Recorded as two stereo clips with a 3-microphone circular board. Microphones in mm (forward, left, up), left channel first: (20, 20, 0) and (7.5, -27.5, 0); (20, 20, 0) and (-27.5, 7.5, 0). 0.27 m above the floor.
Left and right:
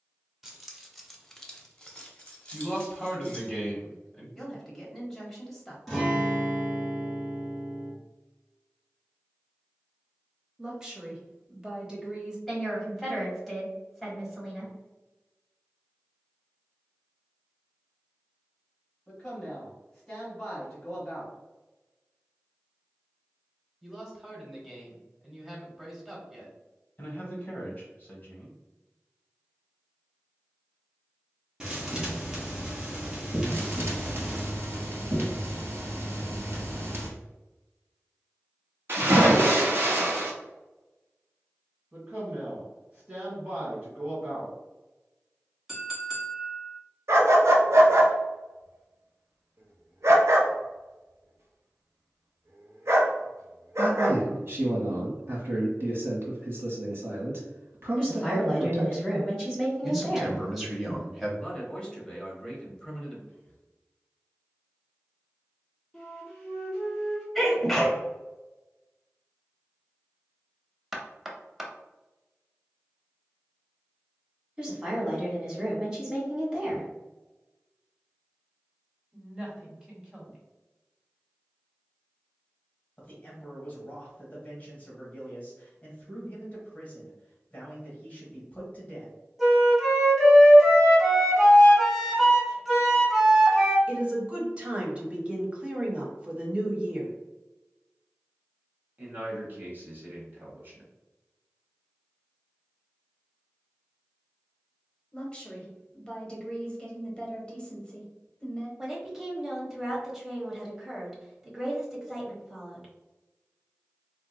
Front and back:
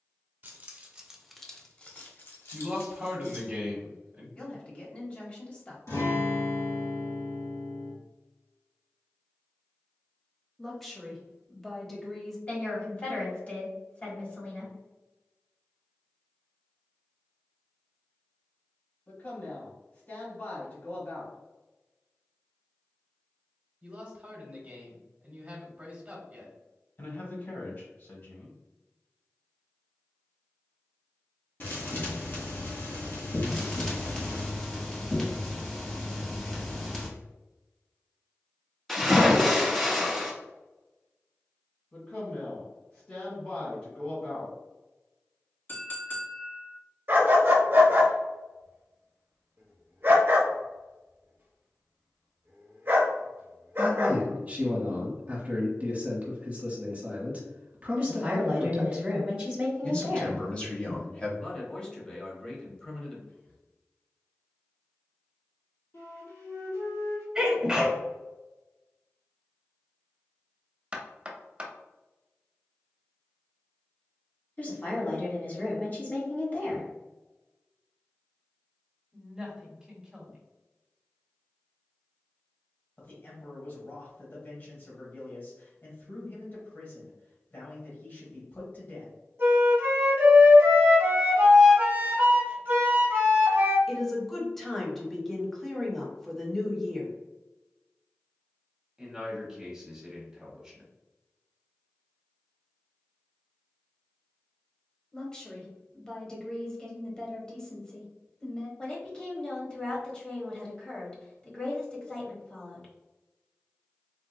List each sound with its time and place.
0.4 s keys jangling: 175° left, 0.8 m; by 3.5 s 10° left, 1.4 m
2.5 s a man speaking: 145° left, 1.2 m
4.3 s a woman speaking: straight ahead, 1.0 m
5.9 s a guitar: 10° right, 1.9 m
10.6 s a woman speaking: 60° right, 0.9 m
12.5 s a woman speaking: 10° right, 1.5 m
19.1 s a man speaking: 5° left, 1.3 m
23.8 s a man speaking: 170° left, 1.2 m
27.0 s a man speaking: 30° left, 1.6 m
31.6 s a thud: 30° right, 1.5 m
33.5 s a thud: 65° right, 1.2 m
38.9 s a splash: 65° right, 1.2 m
41.9 s a man speaking: 40° right, 1.8 m
45.7 s a clink: 20° right, 1.8 m
47.1 s a dog barking: 120° right, 0.9 m
53.8 s a man speaking: 115° right, 1.5 m
58.0 s a woman speaking: straight behind, 1.0 m
59.8 s a man speaking: 15° right, 1.1 m
61.4 s a man speaking: 45° left, 0.9 m
63.3 s whispering: 70° left, 1.4 m
65.9 s a flute: straight ahead, 1.5 m
67.3 s a sneeze: 165° left, 0.9 m
70.9 s knocking: straight behind, 0.6 m
74.6 s a woman speaking: 30° right, 1.7 m
79.1 s a woman speaking: 125° right, 1.4 m
83.0 s a man speaking: 35° left, 1.5 m
89.4 s a flute: 170° left, 1.2 m
93.9 s a woman speaking: 60° right, 1.0 m
99.0 s a man speaking: 90° right, 1.3 m
105.1 s a woman speaking: 60° left, 0.9 m
108.8 s a woman speaking: 30° right, 1.0 m